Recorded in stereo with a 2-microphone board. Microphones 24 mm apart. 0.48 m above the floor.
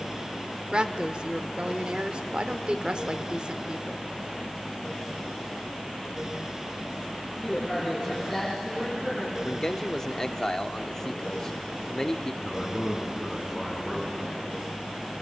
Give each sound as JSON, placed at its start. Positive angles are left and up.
{"t": 0.7, "sound": "a woman speaking", "side_deg": -45, "distance_m": 1.0}
{"t": 7.4, "sound": "a woman speaking", "side_deg": -15, "distance_m": 6.5}
{"t": 9.4, "sound": "a man speaking", "side_deg": 20, "distance_m": 0.8}
{"t": 12.4, "sound": "a man speaking", "side_deg": -10, "distance_m": 6.0}